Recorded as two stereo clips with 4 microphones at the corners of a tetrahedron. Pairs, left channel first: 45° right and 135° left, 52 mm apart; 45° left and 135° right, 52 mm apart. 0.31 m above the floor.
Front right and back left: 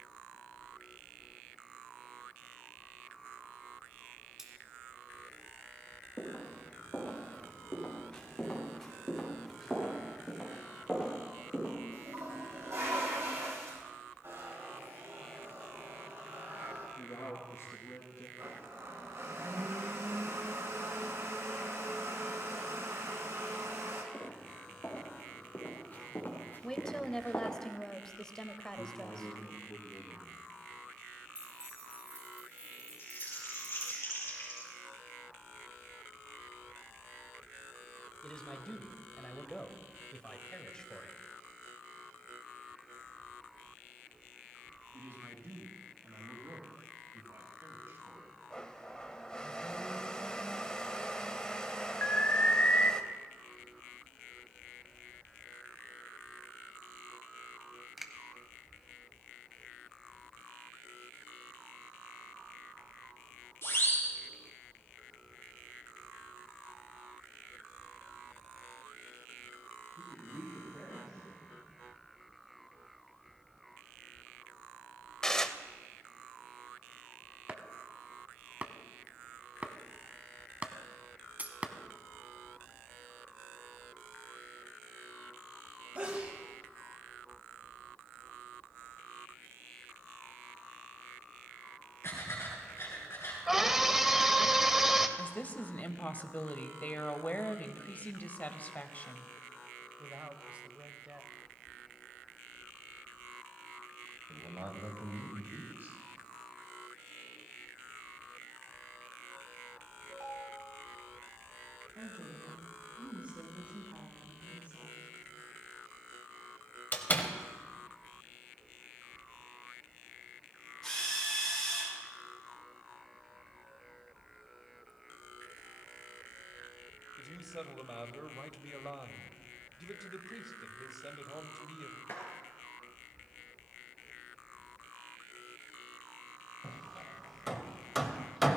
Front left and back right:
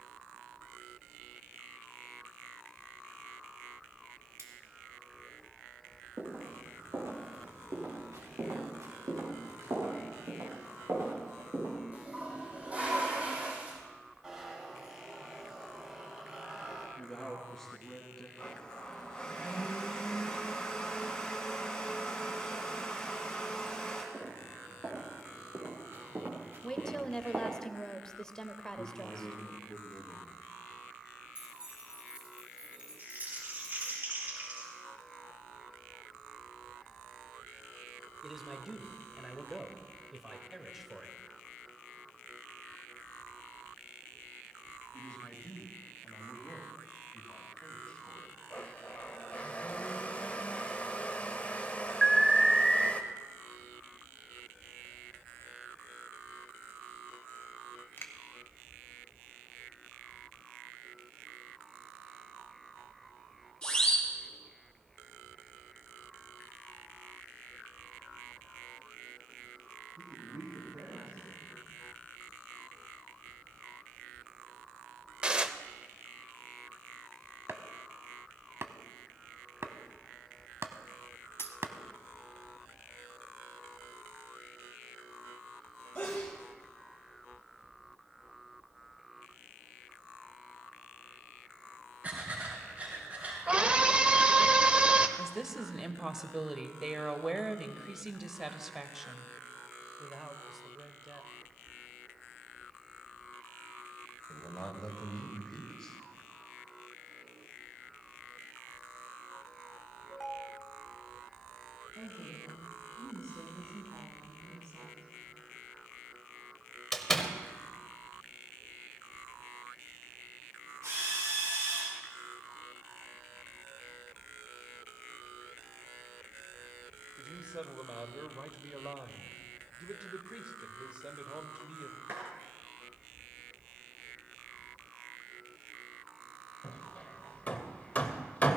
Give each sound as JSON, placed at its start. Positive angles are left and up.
{"t": 4.4, "sound": "cutlery clinking", "azimuth_deg": -145, "distance_m": 1.9}
{"t": 6.2, "sound": "footsteps", "azimuth_deg": -95, "distance_m": 6.0}
{"t": 11.9, "sound": "a toilet flushing", "azimuth_deg": 165, "distance_m": 4.0}
{"t": 14.2, "sound": "a zipper", "azimuth_deg": 150, "distance_m": 3.5}
{"t": 17.0, "sound": "a man speaking", "azimuth_deg": -35, "distance_m": 3.0}
{"t": 18.4, "sound": "a blender", "azimuth_deg": 115, "distance_m": 2.0}
{"t": 24.1, "sound": "footsteps", "azimuth_deg": -105, "distance_m": 7.5}
{"t": 26.6, "sound": "a woman speaking", "azimuth_deg": 0, "distance_m": 0.9}
{"t": 28.7, "sound": "a man speaking", "azimuth_deg": -40, "distance_m": 3.5}
{"t": 31.4, "sound": "keys jangling", "azimuth_deg": 155, "distance_m": 4.5}
{"t": 33.0, "sound": "crumpling", "azimuth_deg": -85, "distance_m": 5.5}
{"t": 38.2, "sound": "a man speaking", "azimuth_deg": -60, "distance_m": 1.3}
{"t": 44.9, "sound": "a man speaking", "azimuth_deg": 110, "distance_m": 2.5}
{"t": 48.5, "sound": "a blender", "azimuth_deg": 15, "distance_m": 0.8}
{"t": 52.0, "sound": "an alarm", "azimuth_deg": -45, "distance_m": 0.7}
{"t": 58.0, "sound": "a finger snap", "azimuth_deg": 50, "distance_m": 1.4}
{"t": 63.6, "sound": "a siren", "azimuth_deg": -25, "distance_m": 4.0}
{"t": 70.0, "sound": "a man speaking", "azimuth_deg": -140, "distance_m": 5.5}
{"t": 75.2, "sound": "dishes clattering", "azimuth_deg": -95, "distance_m": 0.7}
{"t": 77.5, "sound": "chopping", "azimuth_deg": -165, "distance_m": 0.9}
{"t": 81.4, "sound": "a dropped coin", "azimuth_deg": 80, "distance_m": 0.8}
{"t": 86.0, "sound": "a sneeze", "azimuth_deg": 105, "distance_m": 2.0}
{"t": 92.0, "sound": "breathing", "azimuth_deg": -75, "distance_m": 4.5}
{"t": 93.5, "sound": "a scream", "azimuth_deg": -155, "distance_m": 0.9}
{"t": 95.2, "sound": "a woman speaking", "azimuth_deg": -55, "distance_m": 1.0}
{"t": 100.0, "sound": "a man speaking", "azimuth_deg": 140, "distance_m": 1.0}
{"t": 104.3, "sound": "a man speaking", "azimuth_deg": 115, "distance_m": 1.8}
{"t": 110.1, "sound": "a ringtone", "azimuth_deg": 120, "distance_m": 2.0}
{"t": 112.0, "sound": "a woman speaking", "azimuth_deg": -165, "distance_m": 6.5}
{"t": 116.9, "sound": "a door slam", "azimuth_deg": -30, "distance_m": 1.2}
{"t": 120.8, "sound": "a drill", "azimuth_deg": -125, "distance_m": 8.0}
{"t": 127.2, "sound": "a man speaking", "azimuth_deg": -150, "distance_m": 0.9}
{"t": 132.1, "sound": "a clap", "azimuth_deg": -85, "distance_m": 4.0}
{"t": 136.6, "sound": "hammering", "azimuth_deg": 45, "distance_m": 1.0}